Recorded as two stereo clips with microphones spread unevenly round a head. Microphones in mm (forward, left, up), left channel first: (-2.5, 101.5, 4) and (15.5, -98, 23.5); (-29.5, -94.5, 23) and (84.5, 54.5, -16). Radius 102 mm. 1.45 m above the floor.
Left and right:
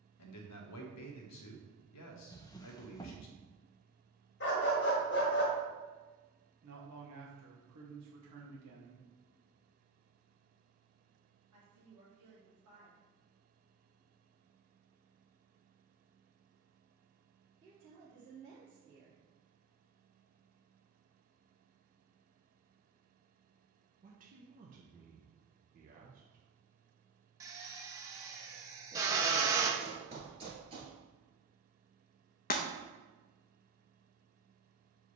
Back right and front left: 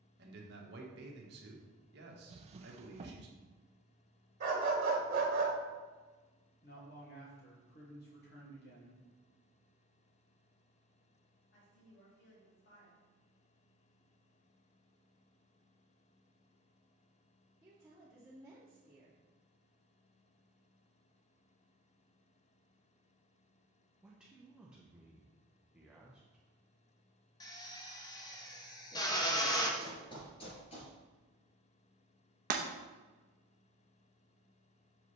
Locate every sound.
0.2 s a man speaking: 100° left, 1.1 m
2.3 s a drawer: 40° left, 0.5 m
4.4 s a dog barking: 95° left, 1.6 m
6.6 s a man speaking: 90° right, 2 m
11.5 s a woman speaking: 100° right, 3 m
17.6 s a woman speaking: 25° right, 1.7 m
24.0 s a man speaking: 35° right, 0.8 m
27.4 s a drill: 135° right, 0.7 m
29.8 s running footsteps: 95° right, 1.7 m; by 30.9 s 135° right, 1.9 m
32.5 s breaking glass: 85° left, 0.7 m